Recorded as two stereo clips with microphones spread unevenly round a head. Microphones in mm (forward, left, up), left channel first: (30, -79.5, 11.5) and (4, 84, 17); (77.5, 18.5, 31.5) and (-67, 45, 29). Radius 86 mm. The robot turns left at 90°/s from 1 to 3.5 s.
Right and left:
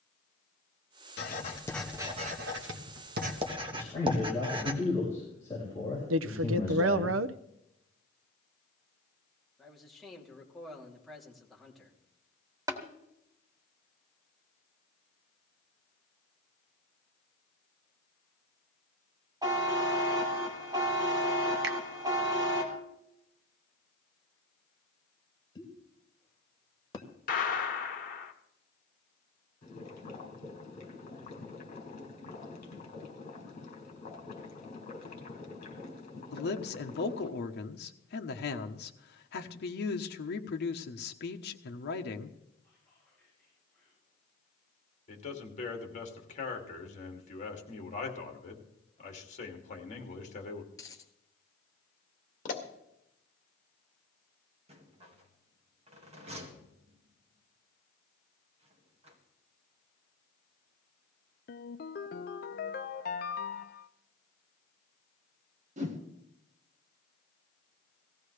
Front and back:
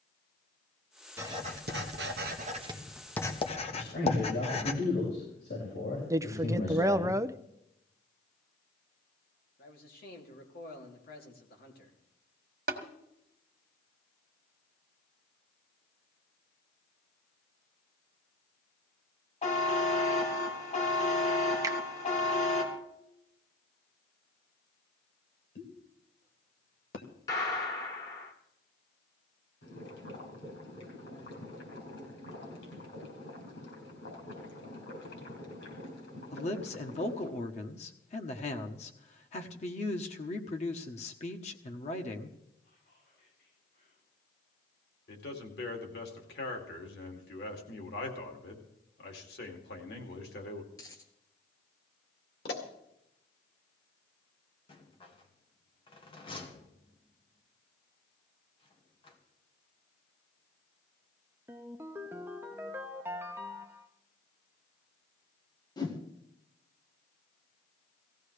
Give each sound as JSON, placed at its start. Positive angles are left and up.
{"t": 1.2, "sound": "writing", "azimuth_deg": -110, "distance_m": 1.4}
{"t": 3.7, "sound": "a man speaking", "azimuth_deg": -10, "distance_m": 6.0}
{"t": 6.1, "sound": "a man speaking", "azimuth_deg": 100, "distance_m": 0.5}
{"t": 9.6, "sound": "a man speaking", "azimuth_deg": 10, "distance_m": 3.0}
{"t": 12.7, "sound": "tapping", "azimuth_deg": 170, "distance_m": 1.6}
{"t": 19.4, "sound": "a buzzer", "azimuth_deg": 30, "distance_m": 3.0}
{"t": 21.6, "sound": "a finger snap", "azimuth_deg": 105, "distance_m": 1.0}
{"t": 25.6, "sound": "a pop", "azimuth_deg": -20, "distance_m": 1.6}
{"t": 27.3, "sound": "a gunshot", "azimuth_deg": -70, "distance_m": 1.3}
{"t": 29.6, "sound": "boiling", "azimuth_deg": -35, "distance_m": 4.0}
{"t": 36.3, "sound": "a man speaking", "azimuth_deg": -60, "distance_m": 1.1}
{"t": 42.6, "sound": "whispering", "azimuth_deg": 0, "distance_m": 9.0}
{"t": 45.1, "sound": "a man speaking", "azimuth_deg": -35, "distance_m": 2.5}
{"t": 50.7, "sound": "a dropped coin", "azimuth_deg": -35, "distance_m": 1.4}
{"t": 52.5, "sound": "a pop", "azimuth_deg": -40, "distance_m": 2.5}
{"t": 54.7, "sound": "a rattle", "azimuth_deg": 45, "distance_m": 2.0}
{"t": 61.5, "sound": "a ringtone", "azimuth_deg": -115, "distance_m": 0.6}
{"t": 65.8, "sound": "a whoosh", "azimuth_deg": 50, "distance_m": 1.7}